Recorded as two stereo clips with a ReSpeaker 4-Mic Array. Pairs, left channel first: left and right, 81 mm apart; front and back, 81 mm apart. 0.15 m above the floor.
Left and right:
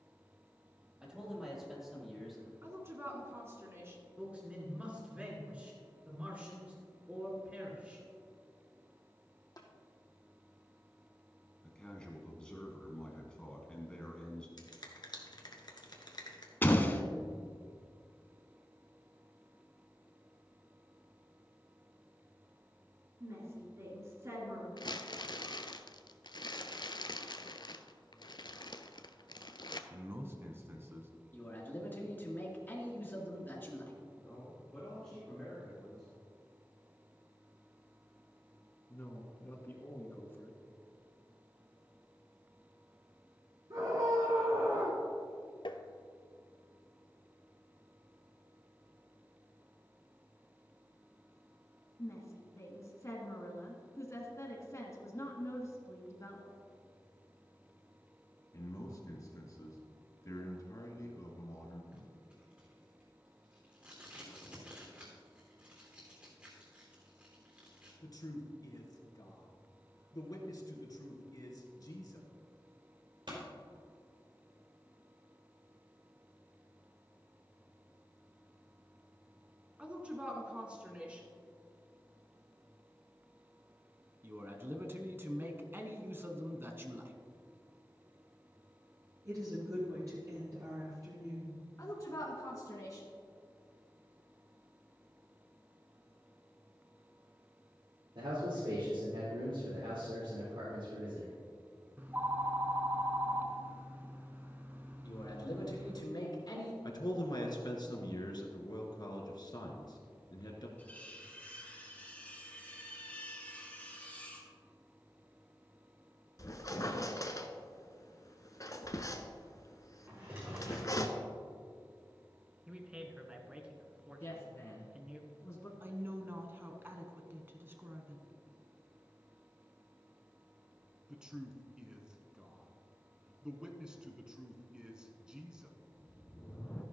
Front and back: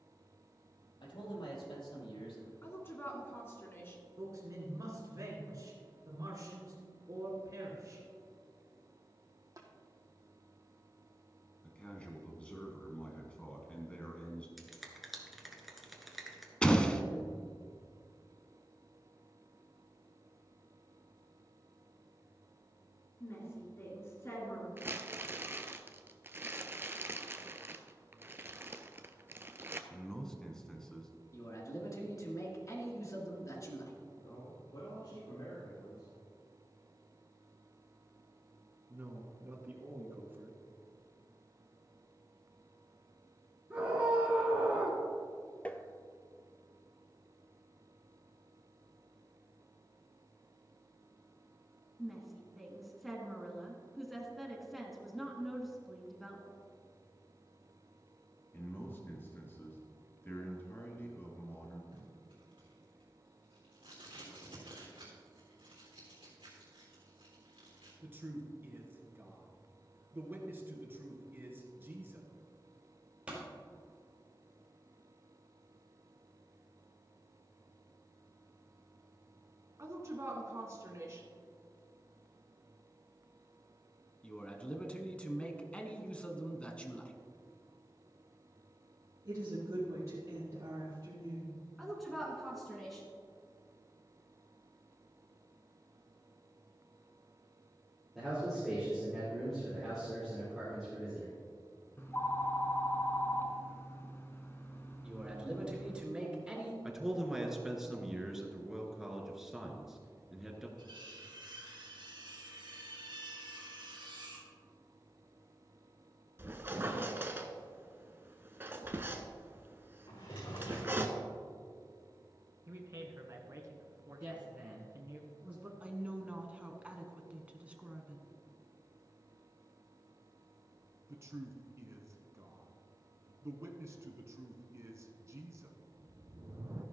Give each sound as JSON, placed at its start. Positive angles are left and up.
{"t": 1.0, "sound": "a man speaking", "azimuth_deg": -10, "distance_m": 3.5}
{"t": 2.6, "sound": "a woman speaking", "azimuth_deg": -45, "distance_m": 2.0}
{"t": 4.2, "sound": "a man speaking", "azimuth_deg": -160, "distance_m": 2.5}
{"t": 9.6, "sound": "tapping", "azimuth_deg": 130, "distance_m": 1.8}
{"t": 11.6, "sound": "a man speaking", "azimuth_deg": 40, "distance_m": 1.1}
{"t": 14.6, "sound": "a finger snap", "azimuth_deg": 90, "distance_m": 1.6}
{"t": 16.6, "sound": "a door slam", "azimuth_deg": 65, "distance_m": 0.7}
{"t": 23.2, "sound": "a woman speaking", "azimuth_deg": -45, "distance_m": 2.5}
{"t": 24.8, "sound": "crumpling", "azimuth_deg": 120, "distance_m": 0.6}
{"t": 29.9, "sound": "a man speaking", "azimuth_deg": -75, "distance_m": 1.1}
{"t": 31.3, "sound": "a man speaking", "azimuth_deg": 30, "distance_m": 2.5}
{"t": 34.1, "sound": "a man speaking", "azimuth_deg": 10, "distance_m": 3.0}
{"t": 38.9, "sound": "a man speaking", "azimuth_deg": 135, "distance_m": 1.8}
{"t": 43.7, "sound": "a scream", "azimuth_deg": -115, "distance_m": 2.5}
{"t": 45.6, "sound": "tapping", "azimuth_deg": 75, "distance_m": 0.7}
{"t": 52.0, "sound": "a woman speaking", "azimuth_deg": 90, "distance_m": 1.8}
{"t": 58.5, "sound": "a man speaking", "azimuth_deg": 55, "distance_m": 2.0}
{"t": 61.9, "sound": "tape being pulled", "azimuth_deg": -160, "distance_m": 3.5}
{"t": 68.0, "sound": "a man speaking", "azimuth_deg": 120, "distance_m": 1.9}
{"t": 73.3, "sound": "a pop", "azimuth_deg": -105, "distance_m": 4.0}
{"t": 79.8, "sound": "a woman speaking", "azimuth_deg": -160, "distance_m": 2.0}
{"t": 84.2, "sound": "a man speaking", "azimuth_deg": -60, "distance_m": 1.1}
{"t": 89.2, "sound": "a woman speaking", "azimuth_deg": -130, "distance_m": 3.5}
{"t": 91.8, "sound": "a woman speaking", "azimuth_deg": 90, "distance_m": 1.6}
{"t": 98.2, "sound": "a man speaking", "azimuth_deg": -90, "distance_m": 4.0}
{"t": 102.0, "sound": "a phone ringing", "azimuth_deg": -40, "distance_m": 0.9}
{"t": 105.0, "sound": "a man speaking", "azimuth_deg": 105, "distance_m": 3.0}
{"t": 106.8, "sound": "a man speaking", "azimuth_deg": 95, "distance_m": 1.8}
{"t": 110.8, "sound": "cutlery clinking", "azimuth_deg": 165, "distance_m": 1.9}
{"t": 116.4, "sound": "a squeak", "azimuth_deg": 125, "distance_m": 0.8}
{"t": 120.1, "sound": "a drawer", "azimuth_deg": -25, "distance_m": 3.5}
{"t": 122.7, "sound": "a man speaking", "azimuth_deg": -160, "distance_m": 1.4}
{"t": 124.2, "sound": "a woman speaking", "azimuth_deg": 120, "distance_m": 1.4}
{"t": 125.8, "sound": "a woman speaking", "azimuth_deg": -125, "distance_m": 1.1}
{"t": 131.1, "sound": "a man speaking", "azimuth_deg": -165, "distance_m": 1.2}
{"t": 135.9, "sound": "a whoosh", "azimuth_deg": 155, "distance_m": 1.3}